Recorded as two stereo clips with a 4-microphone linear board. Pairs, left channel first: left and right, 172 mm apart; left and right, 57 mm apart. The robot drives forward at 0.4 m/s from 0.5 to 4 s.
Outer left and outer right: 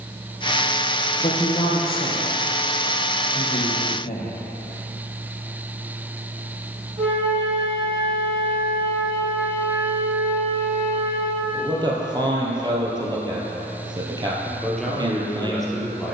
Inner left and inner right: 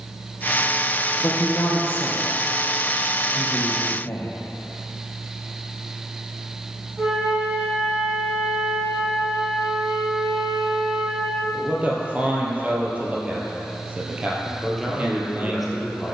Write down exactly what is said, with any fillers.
But we don't accept continuing to pay. What a fine fellow to look at, said the captain, approaching him.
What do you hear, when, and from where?
1.2 s a woman speaking: 30° left (ahead or behind), 3.5 m; by 4.3 s 40° left (ahead or behind), 3 m
7.0 s a flute: 35° right (ahead or behind), 4 m
11.5 s a man speaking: 25° right (ahead or behind), 3 m
14.6 s a man speaking: centre (ahead or behind), 3 m